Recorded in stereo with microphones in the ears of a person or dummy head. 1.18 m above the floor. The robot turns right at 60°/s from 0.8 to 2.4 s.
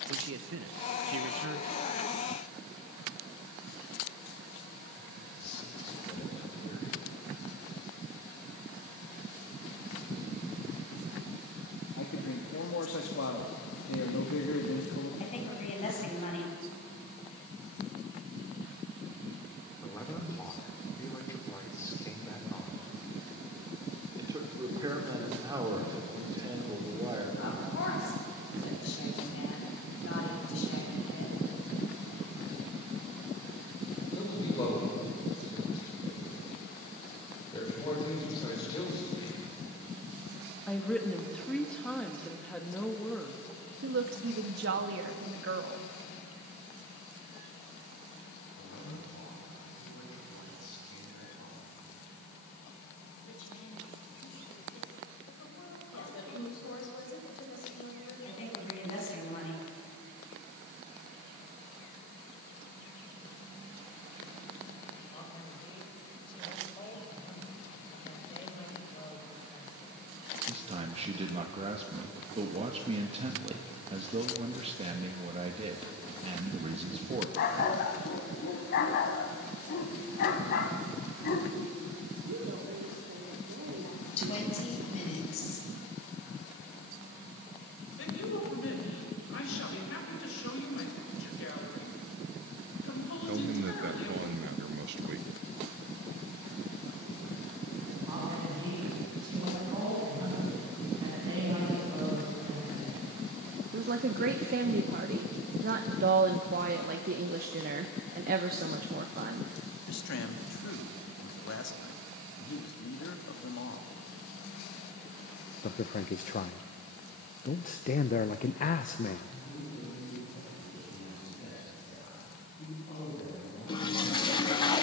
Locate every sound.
0.1 s a man speaking: 110° right, 1.0 m; by 1.7 s 60° right, 1.0 m
5.3 s a man speaking: 35° left (ahead or behind), 6.5 m
12.0 s a man speaking: 85° left, 1.8 m
15.2 s a woman speaking: 35° left (ahead or behind), 6 m
19.8 s a man speaking: 15° left (ahead or behind), 3.5 m
24.2 s a man speaking: 25° right (ahead or behind), 4 m
27.4 s a woman speaking: 75° left (ahead or behind), 8.5 m
34.1 s a man speaking: 25° left (ahead or behind), 5.5 m
40.7 s a woman speaking: 5° left (ahead or behind), 2.0 m
43.8 s a woman speaking: 65° right (ahead or behind), 1.9 m
48.6 s a man speaking: 85° left, 7 m
53.2 s a woman speaking: 85° left, 7 m
55.9 s a woman speaking: 80° left, 5 m
58.2 s a woman speaking: 30° left (ahead or behind), 9 m
65.1 s a man speaking: 25° left (ahead or behind), 5.5 m
70.5 s a man speaking: 35° right (ahead or behind), 1.7 m
77.4 s a dog barking: 55° left (ahead or behind), 1.8 m
82.2 s a woman speaking: 80° right, 2 m
84.2 s a woman speaking: 35° left (ahead or behind), 7.5 m
88.0 s a woman speaking: 80° left, 5.5 m
93.3 s a man speaking: 55° right (ahead or behind), 0.6 m
98.0 s a man speaking: 25° right (ahead or behind), 9.5 m
103.7 s a woman speaking: 45° right (ahead or behind), 1.1 m
109.9 s a man speaking: 70° left (ahead or behind), 1.7 m
115.6 s a man speaking: 40° left (ahead or behind), 0.5 m
119.3 s a man speaking: 45° left (ahead or behind), 9 m
123.7 s a toilet flushing: 25° left (ahead or behind), 0.5 m